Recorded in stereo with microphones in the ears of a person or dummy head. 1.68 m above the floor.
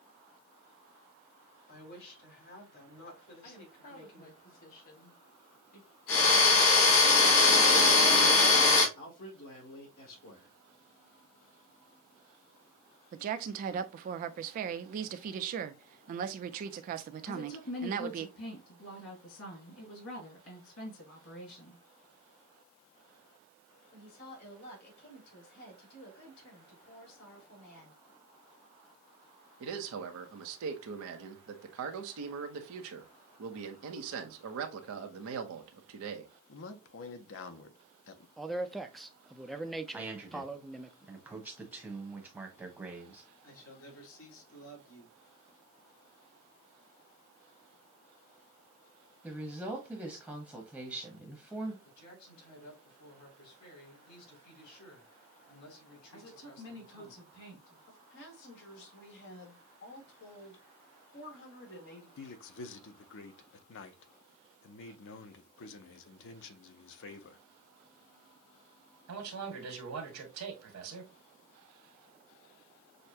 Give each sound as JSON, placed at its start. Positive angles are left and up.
{"t": 1.7, "sound": "a woman speaking", "side_deg": 50, "distance_m": 3.0}
{"t": 3.4, "sound": "a woman speaking", "side_deg": 45, "distance_m": 2.0}
{"t": 6.1, "sound": "a drill", "side_deg": 65, "distance_m": 2.5}
{"t": 8.9, "sound": "a man speaking", "side_deg": 75, "distance_m": 3.5}
{"t": 13.1, "sound": "a woman speaking", "side_deg": -45, "distance_m": 0.5}
{"t": 17.3, "sound": "a woman speaking", "side_deg": 75, "distance_m": 2.0}
{"t": 23.9, "sound": "a woman speaking", "side_deg": 55, "distance_m": 4.0}
{"t": 29.6, "sound": "a man speaking", "side_deg": -75, "distance_m": 0.9}
{"t": 36.5, "sound": "a man speaking", "side_deg": 65, "distance_m": 0.6}
{"t": 38.4, "sound": "a man speaking", "side_deg": -5, "distance_m": 0.5}
{"t": 39.9, "sound": "a man speaking", "side_deg": -5, "distance_m": 1.0}
{"t": 43.4, "sound": "a man speaking", "side_deg": 70, "distance_m": 3.5}
{"t": 49.2, "sound": "a woman speaking", "side_deg": -5, "distance_m": 1.0}
{"t": 51.8, "sound": "a woman speaking", "side_deg": 50, "distance_m": 3.5}
{"t": 56.1, "sound": "a woman speaking", "side_deg": 65, "distance_m": 4.0}
{"t": 57.9, "sound": "a woman speaking", "side_deg": 65, "distance_m": 1.8}
{"t": 62.2, "sound": "a man speaking", "side_deg": 65, "distance_m": 0.6}
{"t": 69.1, "sound": "a man speaking", "side_deg": -85, "distance_m": 1.7}